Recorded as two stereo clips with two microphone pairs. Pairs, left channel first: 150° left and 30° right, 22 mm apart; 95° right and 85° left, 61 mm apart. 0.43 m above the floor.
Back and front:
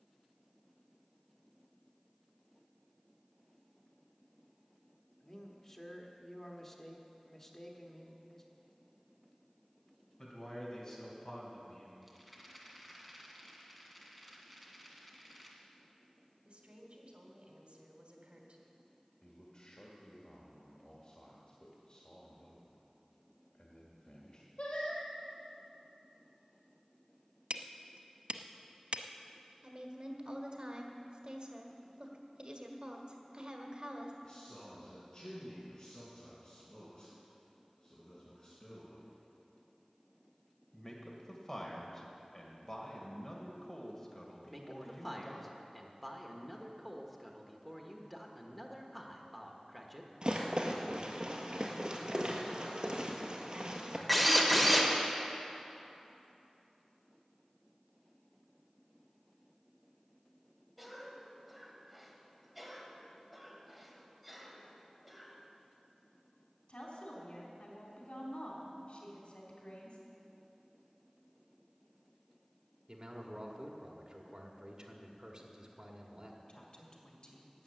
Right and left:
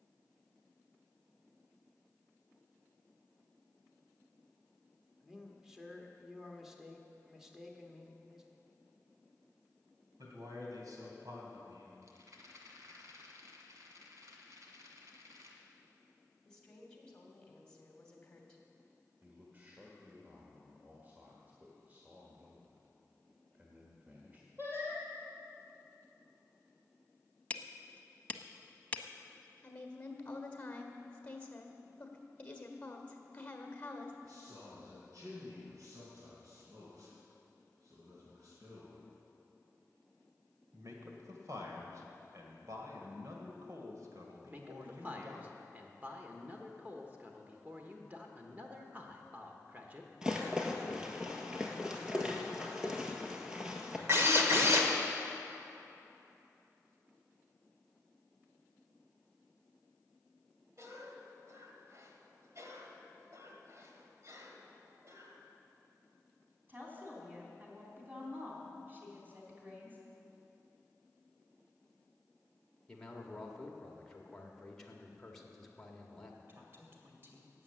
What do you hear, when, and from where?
5.2 s a man speaking: 155° left, 1.3 m
10.2 s a man speaking: 90° left, 3 m
12.0 s a rattle: 55° left, 1.9 m
16.4 s a woman speaking: 20° right, 2.5 m
19.2 s a man speaking: 130° left, 1.6 m
24.6 s singing: 135° left, 3 m
27.5 s hammering: 25° right, 0.7 m
29.6 s a woman speaking: 40° right, 1.7 m
34.2 s a man speaking: 105° left, 4.5 m
40.7 s a man speaking: 85° left, 1.6 m
44.4 s a man speaking: 65° left, 1.2 m
50.2 s a rattle: 10° left, 1.6 m
54.1 s a drill: 60° left, 1.5 m
60.8 s a cough: 55° left, 1.7 m
66.7 s a woman speaking: 145° left, 3 m
72.9 s a man speaking: 15° right, 1.7 m
76.4 s a woman speaking: 125° left, 2 m